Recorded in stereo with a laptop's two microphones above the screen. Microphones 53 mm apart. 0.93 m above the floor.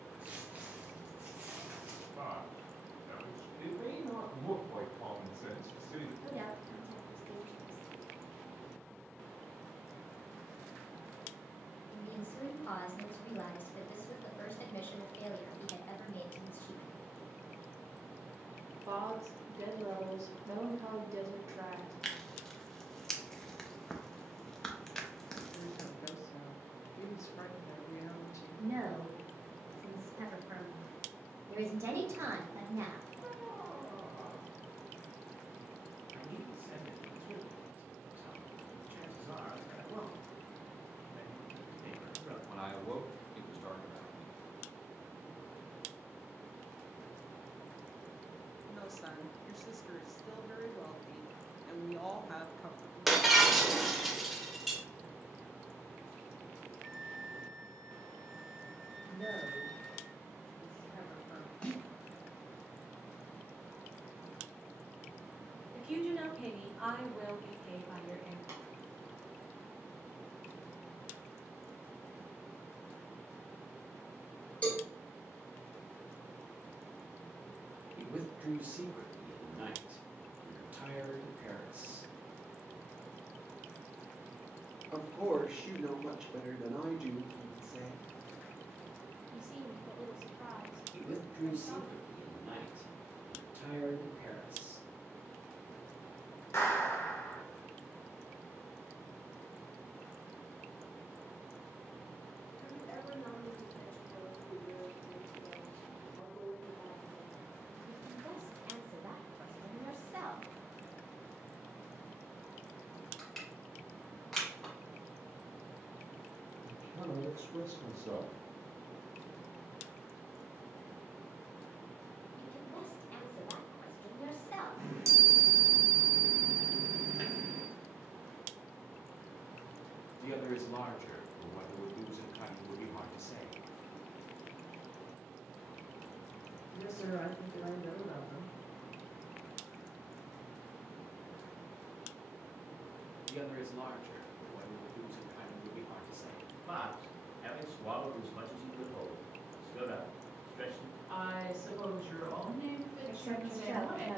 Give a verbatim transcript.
It may not look like common sense to say that. Oh yeah, contact is dangerous. In the ensuing pause, Nix realized that this was the first admission of failure he had ever made to his chief. Fogs, dead levels, melancholy desert tract. There's no ghost now. He was frightened by reality. No, said Missus Pepper firmly. There isn't any time like now. I needn't send it to the Twitterverse. Chances are that I won't. Then he took his paper and wrote. When I awoke, it was dark around me. No, son. Your sister is still very wealthy, and we all have comfortable jobs. No, said Missus Pepper firmly. If you do not pay me, I will be paid by your income. He withdrew secretly at night and retired to Paris. Of course, you know much better than I do, he would say. He seemed but little surprised. He withdrew secretly in the night and retired to Paris. Have you ever nominated exploits in your great loves while going without a head? You can best answer that question yourself. I cannot express myself. You can best answer that question yourself. The other is larger, but what it would lose in cutting would be hard to say. Yes, sir, I think that I am better without them. The other is larger, but what it would lose in cutting would be hard to say. But, having swallowed as much as he could hold, stood up, stretched it. I suppose you're all named Fitch and say hello.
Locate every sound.
0.2 s footsteps: 25° right (ahead or behind), 1.0 m; by 2.0 s 30° right (ahead or behind), 1.4 m
2.1 s a man speaking: 75° right (ahead or behind), 1.5 m
3.6 s a man speaking: 55° right (ahead or behind), 1.6 m
6.2 s a woman speaking: 40° right (ahead or behind), 1.0 m
11.9 s a woman speaking: 40° left (ahead or behind), 1.1 m
18.9 s a woman speaking: 70° right (ahead or behind), 1.0 m
22.0 s tearing paper: 10° left (ahead or behind), 0.7 m
25.5 s a woman speaking: 70° left (ahead or behind), 0.7 m
28.6 s a woman speaking: 60° right (ahead or behind), 1.0 m
33.2 s a squeak: 25° right (ahead or behind), 1.5 m
36.1 s a man speaking: 35° right (ahead or behind), 0.8 m
42.5 s a man speaking: centre (ahead or behind), 1.1 m
48.7 s a woman speaking: centre (ahead or behind), 0.5 m
53.1 s breaking glass: centre (ahead or behind), 0.6 m
56.8 s a flute: 10° left (ahead or behind), 0.6 m
59.1 s a woman speaking: 15° left (ahead or behind), 1.8 m
61.6 s a snare drum: 20° left (ahead or behind), 2 m
65.7 s a woman speaking: 20° right (ahead or behind), 1.9 m
68.5 s tapping: 65° right (ahead or behind), 1.1 m
74.6 s a cowbell: 20° left (ahead or behind), 1.6 m
78.0 s a man speaking: 30° right (ahead or behind), 0.9 m
84.9 s a woman speaking: 10° right (ahead or behind), 1.7 m
89.3 s a woman speaking: 15° right (ahead or behind), 1.3 m
90.9 s a man speaking: 40° right (ahead or behind), 1.8 m
96.5 s a clap: 55° left (ahead or behind), 1.0 m
102.6 s a woman speaking: 30° left (ahead or behind), 1.2 m
107.9 s a woman speaking: 35° right (ahead or behind), 0.5 m
113.2 s crushing: 5° left (ahead or behind), 1.4 m
116.6 s a man speaking: 55° right (ahead or behind), 0.8 m
122.4 s a woman speaking: 35° left (ahead or behind), 1.2 m
124.8 s a chime: 75° right (ahead or behind), 0.9 m
130.2 s a man speaking: 60° left (ahead or behind), 0.7 m
136.7 s a man speaking: 60° left (ahead or behind), 1.0 m
143.3 s a man speaking: 35° right (ahead or behind), 1.0 m
146.7 s a man speaking: 10° right (ahead or behind), 1.9 m
151.1 s a woman speaking: 35° right (ahead or behind), 1.5 m
153.1 s a woman speaking: 25° right (ahead or behind), 1.4 m